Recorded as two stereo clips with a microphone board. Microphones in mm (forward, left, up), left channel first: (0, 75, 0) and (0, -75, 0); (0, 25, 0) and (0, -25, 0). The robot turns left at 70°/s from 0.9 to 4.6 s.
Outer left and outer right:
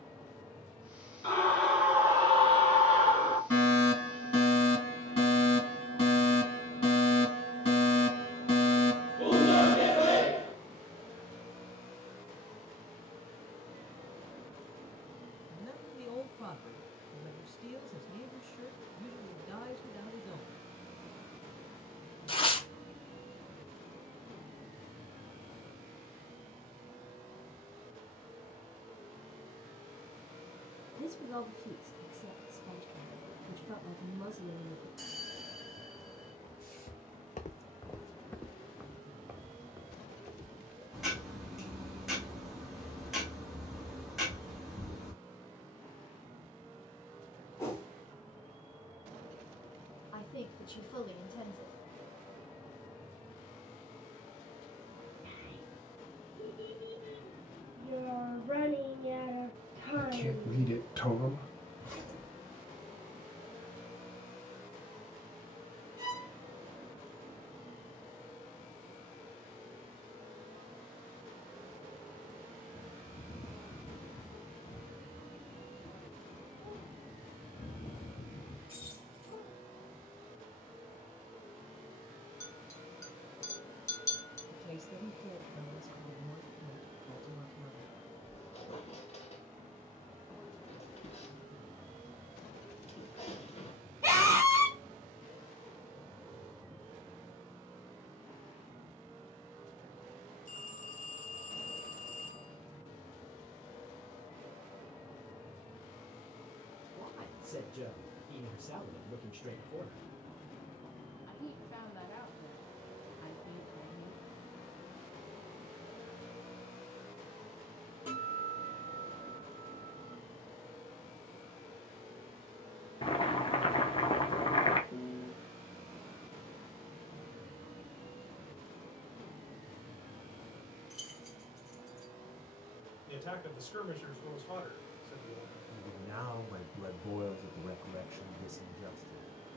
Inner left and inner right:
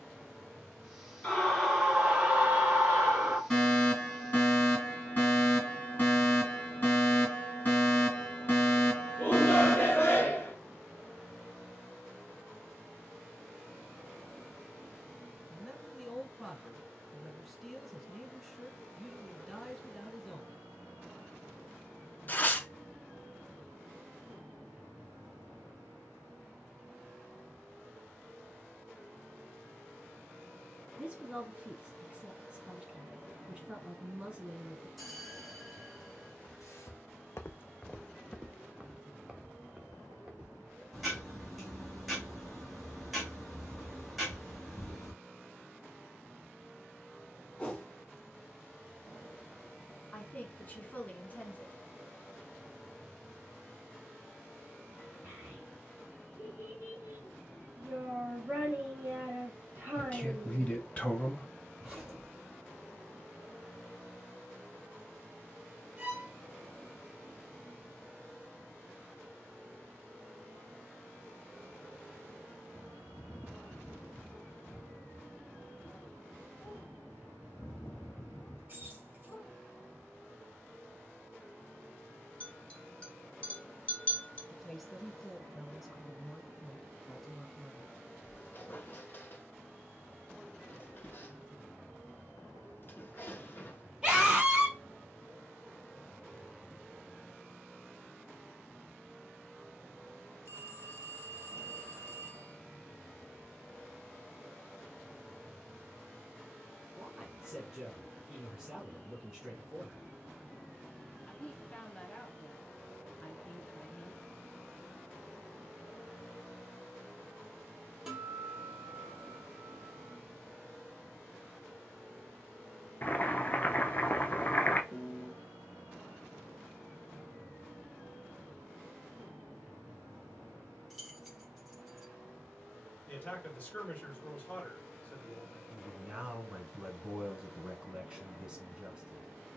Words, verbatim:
Remember the old proverb, whoever steals his neighbor's shirt usually dies without his own. This was all the feast except the sponge cake, which felt like muslin in the I think that she fully intends it. You're running out of time. Can't read it, Tom. The place that he fled from was called North Point, Baltimore, Florida. Why? Said Jo, eating her salad and looking straight before her. I ain't found that out yet. I think I ain't. The attack of the skirmishers grows hotter, said the old man. Even now my blood boils at the recollection of this injustice.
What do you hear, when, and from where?
1.2 s a scream: 35° left, 2.5 m; by 3.4 s 115° right, 2.5 m
3.5 s a fire alarm: 165° left, 2.5 m; by 10.2 s 85° left, 2.5 m
9.2 s a shout: 50° left (ahead or behind), 1.6 m
15.5 s a man speaking: centre (ahead or behind), 1.2 m
22.3 s tearing paper: 35° left (ahead or behind), 0.6 m
31.0 s a woman speaking: 20° right (ahead or behind), 1.5 m
35.0 s a bell: centre (ahead or behind), 1.1 m
36.4 s footsteps: 85° left, 0.9 m; by 40.8 s 25° right (ahead or behind), 2.0 m
40.9 s ticking: centre (ahead or behind), 1.4 m
47.6 s a whoosh: 20° left (ahead or behind), 1.3 m
50.1 s a woman speaking: 30° left (ahead or behind), 1.2 m
55.2 s a child speaking: 45° right (ahead or behind), 2.5 m
60.0 s a man speaking: 30° left (ahead or behind), 1.6 m
61.8 s a zipper: 15° right (ahead or behind), 3 m
66.0 s a violin: 30° right (ahead or behind), 2.5 m
72.8 s a bird: 45° left (ahead or behind), 0.8 m
78.7 s keys jangling: 35° right (ahead or behind), 1.9 m
82.4 s a clink: 20° left (ahead or behind), 1.1 m
84.5 s a woman speaking: centre (ahead or behind), 1.3 m
88.2 s a squeak: 45° left (ahead or behind), 1.1 m
94.0 s a scream: 20° right (ahead or behind), 3 m
100.5 s a phone ringing: 65° left (ahead or behind), 2.5 m
107.0 s a man speaking: 15° right (ahead or behind), 1.5 m
111.3 s a woman speaking: 20° left (ahead or behind), 1.4 m
118.1 s a guitar: 15° right (ahead or behind), 1.6 m
123.0 s boiling: 35° left (ahead or behind), 0.6 m
124.9 s a piano: 25° left (ahead or behind), 0.8 m
130.9 s keys jangling: 5° right (ahead or behind), 2 m
133.1 s a man speaking: 35° left (ahead or behind), 1.7 m
135.7 s a man speaking: 20° right (ahead or behind), 1.1 m